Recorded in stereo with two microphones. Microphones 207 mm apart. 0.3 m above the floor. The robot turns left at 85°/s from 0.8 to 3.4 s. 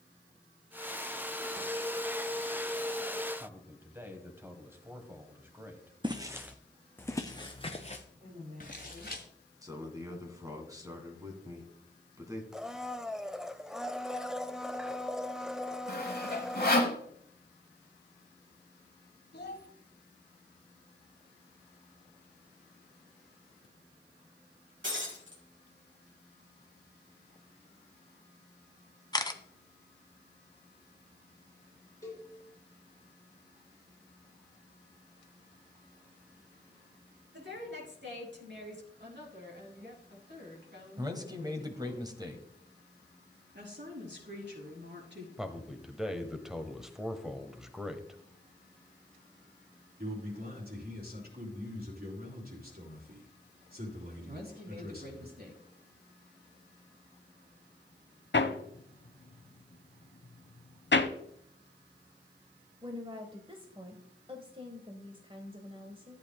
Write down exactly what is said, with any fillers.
Probably today the total is fourfold is great. Some of the other frogs started with me, but they... The very next day, to Mary's another and yet a third found... Kerensky made the great mistake. As Simon Screecher remarked to... Probably today the total is fourfold is great. You will be glad to hear such good news of your relatives, Dorothy, said the lady. Kerensky made the great mistake. When arrived at this point, abstain from these kinds of analysis.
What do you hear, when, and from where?
3.4 s a man speaking: 10° right (ahead or behind), 1.8 m
6.0 s footsteps: 25° right (ahead or behind), 1.1 m; by 9.2 s 50° left (ahead or behind), 2 m
8.2 s a woman speaking: 30° right (ahead or behind), 7.5 m
9.6 s a man speaking: 20° right (ahead or behind), 2.5 m
12.5 s a blender: 5° right (ahead or behind), 0.6 m
15.9 s sawing: 55° left (ahead or behind), 1.3 m
19.3 s a child speaking: 60° left (ahead or behind), 1.3 m
24.8 s breaking glass: 85° right, 4.5 m
29.1 s a camera shutter: 20° left (ahead or behind), 0.9 m
32.0 s a cowbell: 15° left (ahead or behind), 7.5 m
37.3 s a woman speaking: 70° right (ahead or behind), 3.5 m
39.0 s a woman speaking: 60° right (ahead or behind), 3 m
41.0 s a man speaking: 20° right (ahead or behind), 1.3 m
43.5 s a woman speaking: 70° right (ahead or behind), 4.5 m
45.4 s a man speaking: centre (ahead or behind), 1.1 m
50.0 s a man speaking: 50° right (ahead or behind), 4 m
54.3 s a man speaking: 55° right (ahead or behind), 3.5 m
58.3 s hammering: 70° left (ahead or behind), 0.7 m
62.8 s a woman speaking: 30° right (ahead or behind), 1.1 m